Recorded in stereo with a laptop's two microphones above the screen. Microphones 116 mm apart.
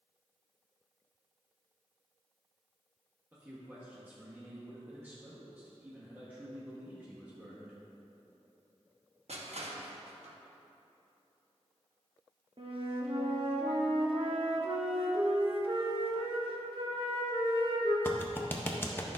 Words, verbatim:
A few questions remain would have been exposed, even had I truly believed he was burned.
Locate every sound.
3.3 s a man speaking: 15° right (ahead or behind), 1.1 m
9.3 s crushing: 65° right (ahead or behind), 1.1 m
12.6 s a flute: 50° right (ahead or behind), 0.9 m
18.1 s a clap: 20° left (ahead or behind), 0.6 m